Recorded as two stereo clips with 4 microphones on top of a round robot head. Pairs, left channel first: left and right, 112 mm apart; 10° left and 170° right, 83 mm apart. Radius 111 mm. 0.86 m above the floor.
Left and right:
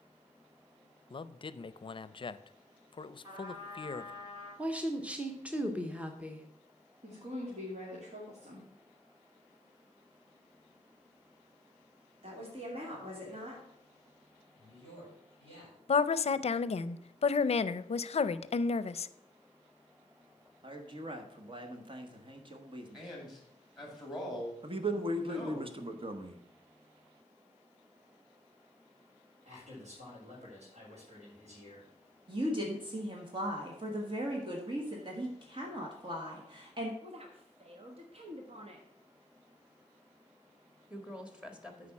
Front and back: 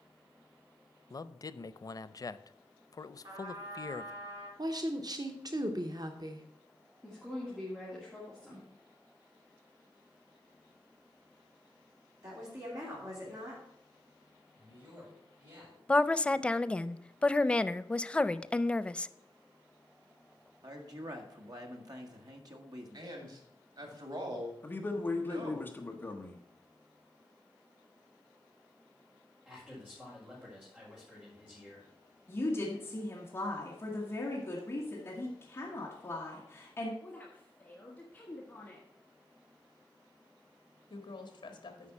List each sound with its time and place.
1.1 s a man speaking: 50° left, 0.6 m
3.2 s a trumpet: 150° right, 2.5 m
4.6 s a woman speaking: 165° right, 1.0 m
7.0 s a woman speaking: 85° right, 2.5 m
12.2 s a woman speaking: 125° right, 3 m
14.6 s a man speaking: 135° right, 5.5 m
15.9 s a woman speaking: 85° left, 0.5 m
20.6 s a man speaking: 135° right, 1.4 m
22.9 s a man speaking: 175° right, 2.5 m
24.6 s a man speaking: 55° right, 1.0 m
29.4 s a man speaking: 100° right, 4 m
32.3 s a woman speaking: 50° right, 1.6 m
37.0 s a woman speaking: 60° right, 1.3 m
40.9 s a woman speaking: 10° right, 1.8 m